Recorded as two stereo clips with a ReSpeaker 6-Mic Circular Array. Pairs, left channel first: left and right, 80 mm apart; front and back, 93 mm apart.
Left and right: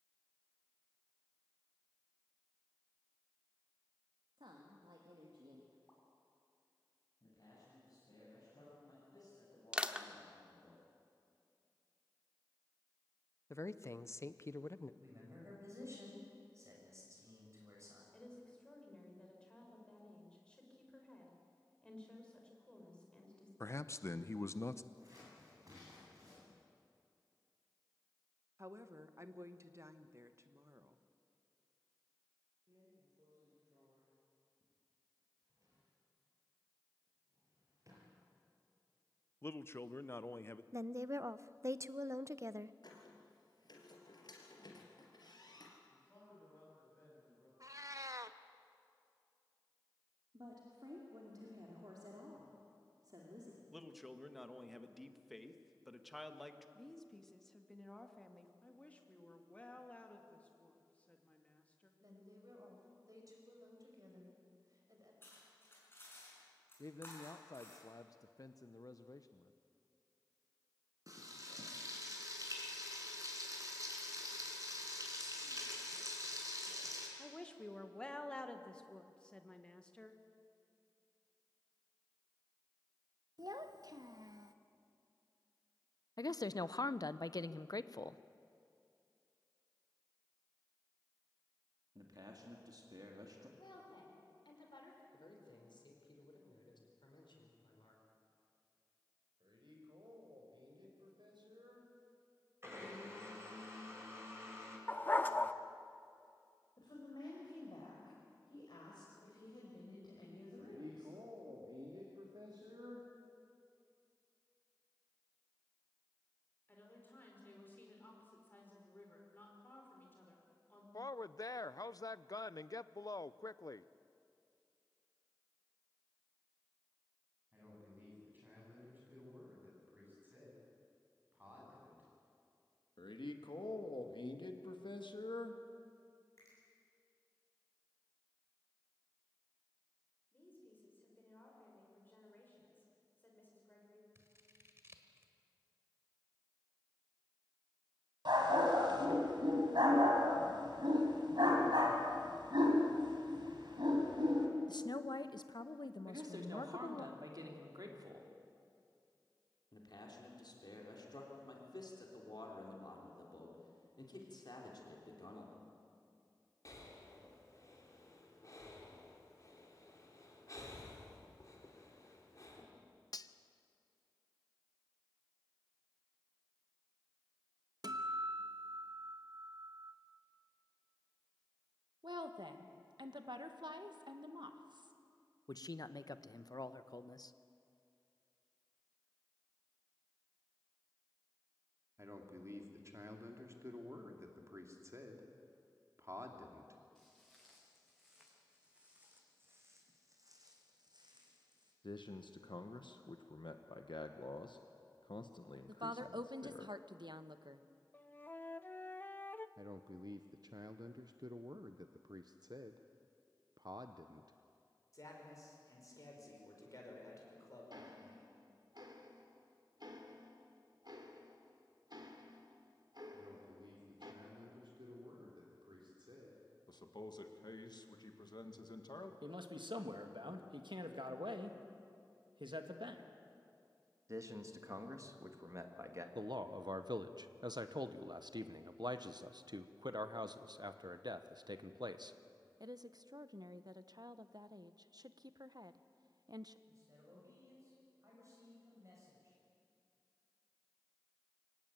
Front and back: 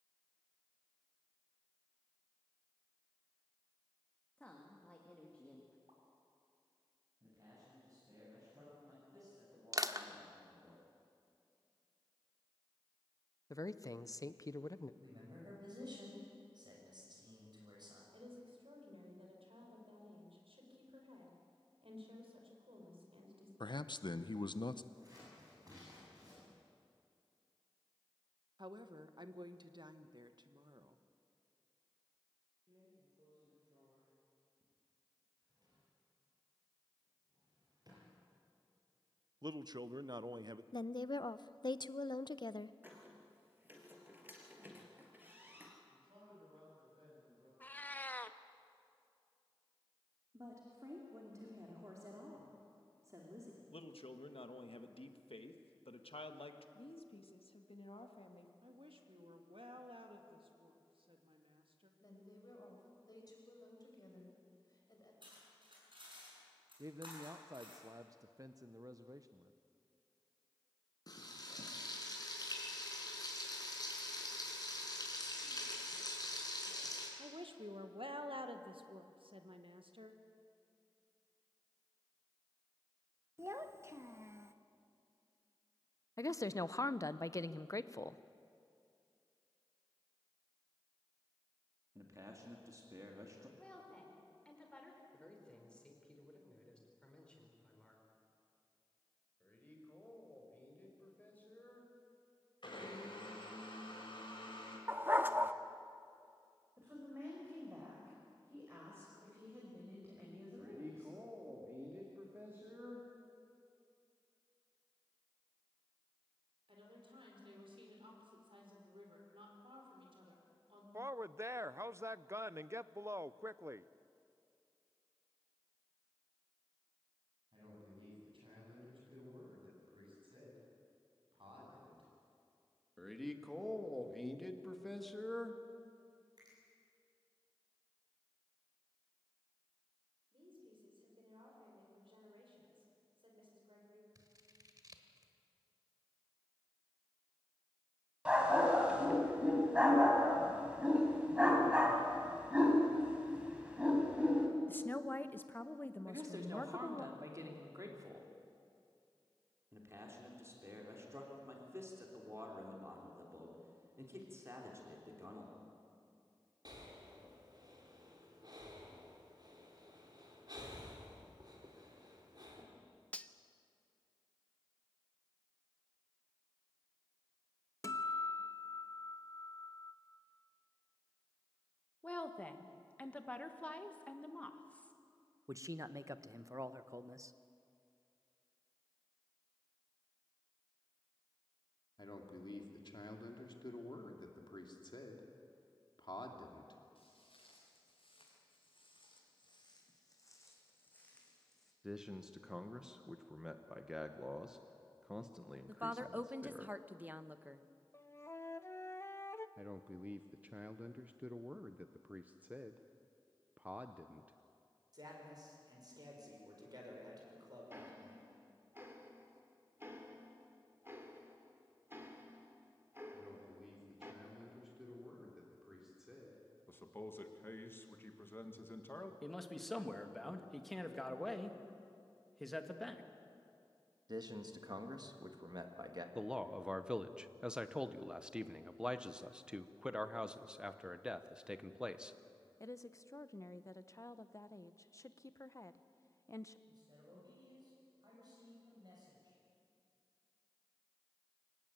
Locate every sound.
4.4 s a woman speaking: 75° right, 2 m
5.9 s a pop: 165° left, 4.5 m
7.2 s a man speaking: 125° left, 7 m
9.7 s crushing: 160° right, 1.0 m
13.5 s a man speaking: 45° left, 0.7 m
15.0 s a man speaking: 140° right, 7 m
18.1 s a woman speaking: 165° left, 4.5 m
23.6 s a man speaking: 35° left, 0.6 m
24.9 s scissors: 135° right, 9.5 m
28.6 s a woman speaking: 140° right, 1.1 m
32.7 s a drawer: 135° right, 6.5 m
39.4 s a man speaking: 145° left, 0.6 m
40.7 s a woman speaking: 35° right, 0.6 m
42.8 s a squeak: 110° left, 3 m
45.9 s a man speaking: 155° left, 7.5 m
47.6 s a cat meowing: 65° right, 0.8 m
50.3 s a woman speaking: 125° right, 2.5 m
53.7 s a man speaking: straight ahead, 1.5 m
56.8 s a woman speaking: 5° left, 1.7 m
58.6 s a woman speaking: 165° left, 2.5 m
62.0 s a woman speaking: 45° right, 5.5 m
65.2 s cutlery clinking: 150° left, 7 m
66.8 s a man speaking: 130° left, 0.7 m
71.1 s frying: 45° right, 4 m
77.2 s a woman speaking: 165° left, 1.5 m
83.4 s a child speaking: 120° right, 1.1 m
86.2 s a woman speaking: 55° left, 0.6 m
92.0 s a man speaking: 125° right, 2 m
93.6 s a woman speaking: 80° left, 5.5 m
95.1 s a man speaking: 80° left, 4.5 m
99.4 s a man speaking: 70° right, 4.5 m
102.6 s a blender: 35° right, 7 m
104.9 s a dog barking: 130° left, 0.8 m
106.8 s a woman speaking: 115° left, 5 m
110.6 s a man speaking: 115° right, 2.5 m
116.7 s a woman speaking: 155° left, 5 m
120.9 s a woman speaking: 120° left, 0.5 m
127.5 s a man speaking: 155° right, 9 m
133.0 s a man speaking: 90° left, 1.8 m
136.4 s a finger snap: 140° left, 8 m
140.3 s a woman speaking: 155° left, 6 m
144.2 s scissors: 140° right, 1.6 m
148.2 s a dog barking: 105° right, 3 m
154.7 s a woman speaking: 70° left, 0.8 m
156.1 s a woman speaking: 125° right, 3 m
159.7 s a man speaking: 120° left, 3.5 m
166.7 s breathing: 135° left, 3.5 m
173.1 s cutlery clinking: 70° left, 0.7 m
177.8 s a guitar: 55° right, 1.1 m
182.0 s a woman speaking: 75° right, 1.6 m
185.5 s a man speaking: 125° left, 0.8 m
192.0 s a man speaking: 40° right, 2.5 m
196.9 s footsteps: 5° left, 6.5 m; by 201.7 s 90° right, 4 m
201.8 s a man speaking: 95° left, 0.9 m
205.7 s a woman speaking: 110° right, 0.9 m
207.9 s a flute: 40° left, 0.7 m
209.6 s a man speaking: 110° right, 0.7 m
214.9 s a man speaking: 135° left, 5.5 m
217.7 s ticking: 115° right, 2 m
223.1 s a man speaking: 95° right, 4 m
226.7 s a man speaking: 65° left, 1.8 m
229.2 s a man speaking: 90° right, 1.7 m
234.1 s a man speaking: 140° right, 1.7 m
236.2 s a man speaking: 100° right, 0.9 m
242.6 s a woman speaking: 55° right, 0.8 m
246.7 s a man speaking: 140° right, 8 m